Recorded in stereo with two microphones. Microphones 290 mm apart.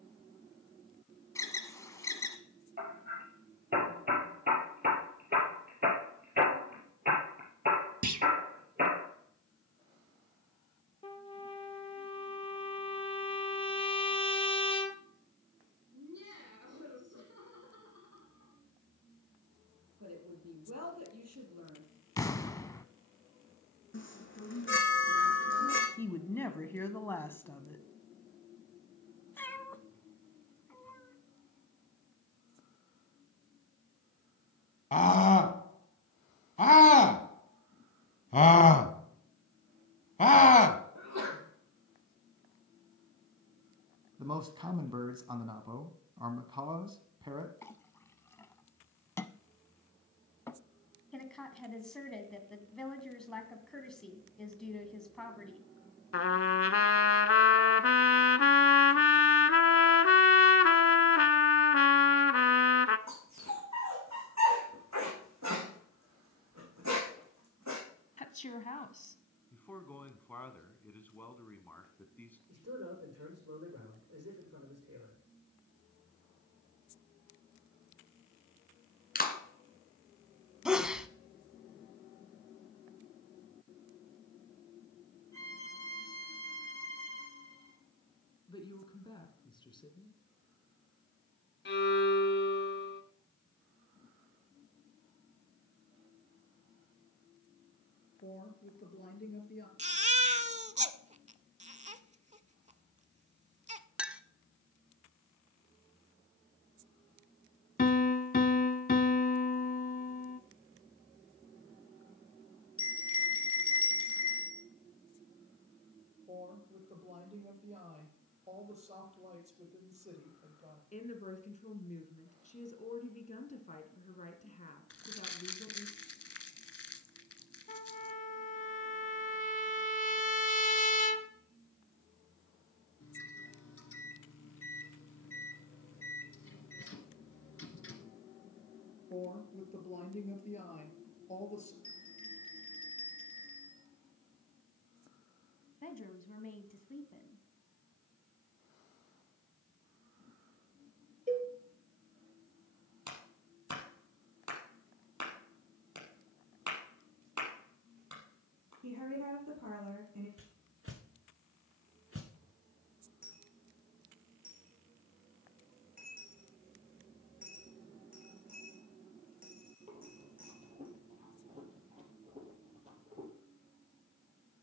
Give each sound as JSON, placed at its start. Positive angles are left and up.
{"t": 1.4, "sound": "an alarm", "side_deg": 10, "distance_m": 1.5}
{"t": 2.8, "sound": "hammering", "side_deg": -35, "distance_m": 5.0}
{"t": 8.0, "sound": "a clunk", "side_deg": -85, "distance_m": 0.6}
{"t": 11.0, "sound": "a trumpet", "side_deg": 20, "distance_m": 1.0}
{"t": 15.9, "sound": "laughter", "side_deg": -60, "distance_m": 6.0}
{"t": 20.0, "sound": "a woman speaking", "side_deg": -60, "distance_m": 4.5}
{"t": 22.2, "sound": "an explosion", "side_deg": 10, "distance_m": 0.5}
{"t": 23.9, "sound": "a chime", "side_deg": 40, "distance_m": 2.5}
{"t": 26.0, "sound": "a woman speaking", "side_deg": 10, "distance_m": 1.2}
{"t": 29.4, "sound": "a cat meowing", "side_deg": 5, "distance_m": 0.8}
{"t": 34.9, "sound": "a scream", "side_deg": 25, "distance_m": 1.1}
{"t": 41.0, "sound": "a sneeze", "side_deg": -65, "distance_m": 5.0}
{"t": 44.2, "sound": "a man speaking", "side_deg": -15, "distance_m": 1.1}
{"t": 47.6, "sound": "a clink", "side_deg": 10, "distance_m": 0.6}
{"t": 51.1, "sound": "a woman speaking", "side_deg": 0, "distance_m": 1.7}
{"t": 56.1, "sound": "a trumpet", "side_deg": 50, "distance_m": 0.6}
{"t": 63.1, "sound": "a dog barking", "side_deg": -70, "distance_m": 4.5}
{"t": 68.2, "sound": "a woman speaking", "side_deg": 25, "distance_m": 1.1}
{"t": 69.5, "sound": "a man speaking", "side_deg": 5, "distance_m": 1.3}
{"t": 72.5, "sound": "a man speaking", "side_deg": -55, "distance_m": 7.5}
{"t": 79.2, "sound": "a clap", "side_deg": 30, "distance_m": 2.0}
{"t": 80.7, "sound": "a sneeze", "side_deg": -5, "distance_m": 1.1}
{"t": 85.3, "sound": "a violin", "side_deg": -70, "distance_m": 5.5}
{"t": 88.5, "sound": "a woman speaking", "side_deg": 15, "distance_m": 2.5}
{"t": 91.7, "sound": "a violin", "side_deg": 40, "distance_m": 1.5}
{"t": 98.2, "sound": "a woman speaking", "side_deg": 35, "distance_m": 4.0}
{"t": 99.8, "sound": "a baby crying", "side_deg": -25, "distance_m": 0.6}
{"t": 104.0, "sound": "a clink", "side_deg": -5, "distance_m": 0.6}
{"t": 107.8, "sound": "a piano", "side_deg": 30, "distance_m": 0.6}
{"t": 112.8, "sound": "a bell", "side_deg": -50, "distance_m": 2.5}
{"t": 116.3, "sound": "a woman speaking", "side_deg": -20, "distance_m": 5.0}
{"t": 120.9, "sound": "a woman speaking", "side_deg": 25, "distance_m": 2.0}
{"t": 124.9, "sound": "crumpling", "side_deg": 55, "distance_m": 0.7}
{"t": 127.7, "sound": "a trumpet", "side_deg": 30, "distance_m": 1.4}
{"t": 133.0, "sound": "a microwave", "side_deg": 50, "distance_m": 1.8}
{"t": 139.1, "sound": "a woman speaking", "side_deg": 25, "distance_m": 3.0}
{"t": 141.8, "sound": "a bell", "side_deg": -25, "distance_m": 4.5}
{"t": 145.8, "sound": "a woman speaking", "side_deg": 30, "distance_m": 1.3}
{"t": 151.3, "sound": "a cowbell", "side_deg": -25, "distance_m": 2.5}
{"t": 153.1, "sound": "a clap", "side_deg": -80, "distance_m": 4.5}
{"t": 158.8, "sound": "a woman speaking", "side_deg": -70, "distance_m": 4.0}
{"t": 160.4, "sound": "a whoosh", "side_deg": -50, "distance_m": 2.5}
{"t": 163.2, "sound": "a dropped coin", "side_deg": -30, "distance_m": 3.5}
{"t": 169.9, "sound": "breathing", "side_deg": -25, "distance_m": 4.5}